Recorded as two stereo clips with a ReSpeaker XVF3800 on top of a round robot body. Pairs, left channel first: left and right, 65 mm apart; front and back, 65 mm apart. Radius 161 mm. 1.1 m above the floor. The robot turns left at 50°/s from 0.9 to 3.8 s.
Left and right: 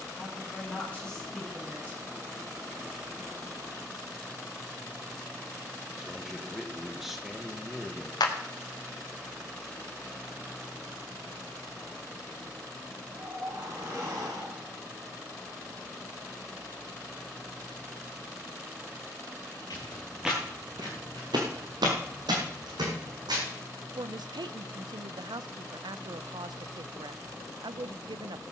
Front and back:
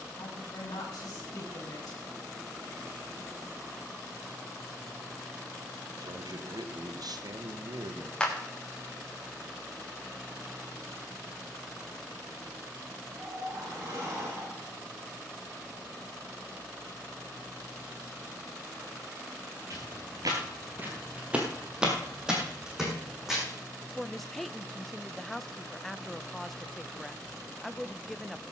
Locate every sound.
0.2 s a woman speaking: 20° left, 6 m; by 2.0 s 35° right, 6 m
6.0 s a man speaking: 175° right, 1.8 m
8.2 s a clap: 80° left, 1.7 m
13.0 s a whoosh: 130° right, 8 m
19.7 s footsteps: 125° left, 1.3 m; by 23.4 s 95° right, 4 m
24.0 s a woman speaking: 85° right, 0.5 m